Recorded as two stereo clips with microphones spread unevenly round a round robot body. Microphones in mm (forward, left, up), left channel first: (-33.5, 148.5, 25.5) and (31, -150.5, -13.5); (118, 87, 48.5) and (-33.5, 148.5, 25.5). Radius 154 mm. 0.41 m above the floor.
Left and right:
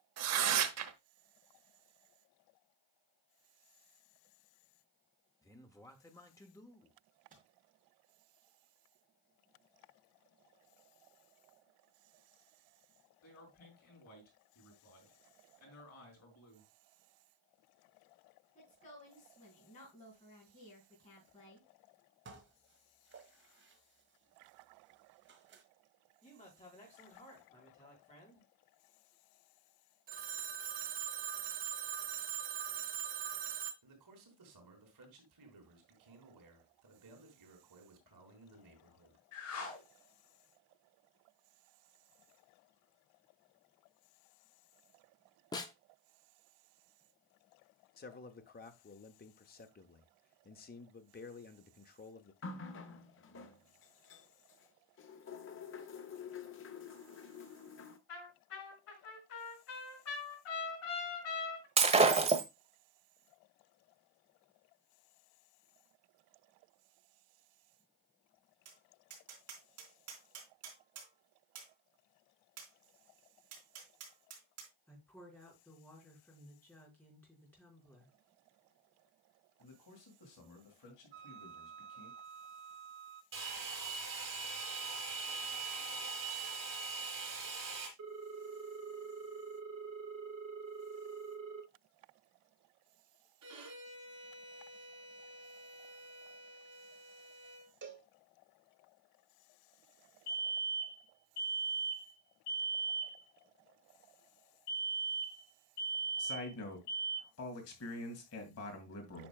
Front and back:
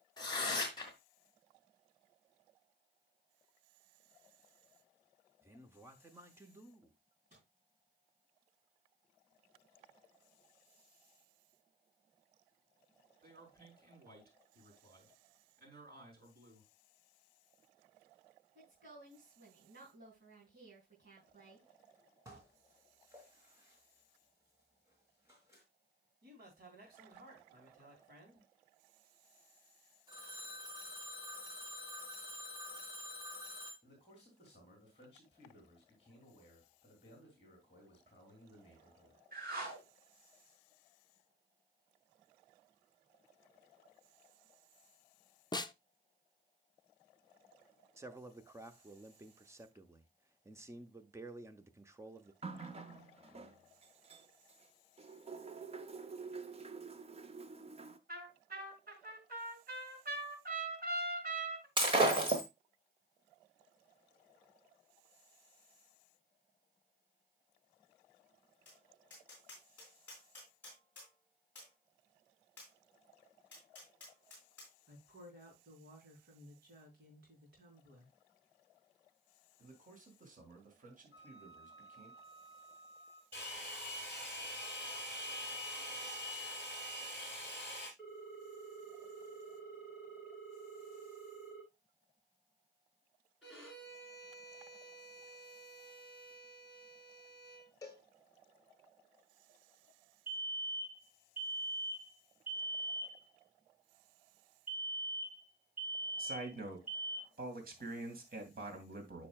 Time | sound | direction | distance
0.2 | tearing paper | 95° right | 1.0 m
5.4 | a man speaking | 175° right | 1.1 m
7.3 | a microwave | 140° right | 5 m
13.2 | a man speaking | 145° left | 6 m
18.6 | a woman speaking | 170° left | 4 m
22.2 | dishes clattering | 130° right | 1.4 m
26.2 | a man speaking | 175° left | 4.5 m
30.1 | a phone ringing | 135° right | 0.7 m
33.8 | a man speaking | 90° right | 3.5 m
39.3 | a whoosh | 135° left | 5.5 m
45.5 | a snare drum | 25° left | 0.6 m
48.0 | a man speaking | 135° left | 0.9 m
52.4 | a running tap | 145° left | 0.9 m
58.1 | a trumpet | 135° left | 6 m
61.8 | breaking glass | 145° right | 1.1 m
68.7 | tapping | 105° right | 3.5 m
74.9 | a woman speaking | 170° right | 4 m
79.6 | a man speaking | 130° left | 2.5 m
81.1 | a flute | 90° right | 1.3 m
83.3 | a hair dryer | 130° right | 5.5 m
88.0 | a ringtone | 125° right | 1.1 m
93.4 | a violin | 115° right | 3 m
97.8 | a cowbell | 95° right | 1.7 m
100.3 | a fire alarm | 140° left | 6.5 m
106.2 | a man speaking | 145° left | 2.5 m